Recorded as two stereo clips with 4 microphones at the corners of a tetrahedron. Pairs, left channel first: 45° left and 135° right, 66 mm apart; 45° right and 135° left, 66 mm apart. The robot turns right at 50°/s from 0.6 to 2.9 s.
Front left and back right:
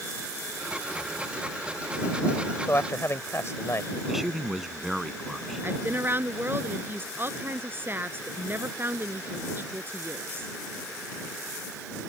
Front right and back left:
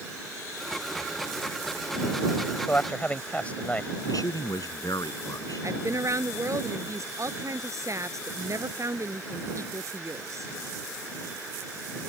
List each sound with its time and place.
2.7 s a man speaking: 5° left; by 4.0 s 15° left
4.1 s a man speaking: 50° right
5.6 s a woman speaking: 170° left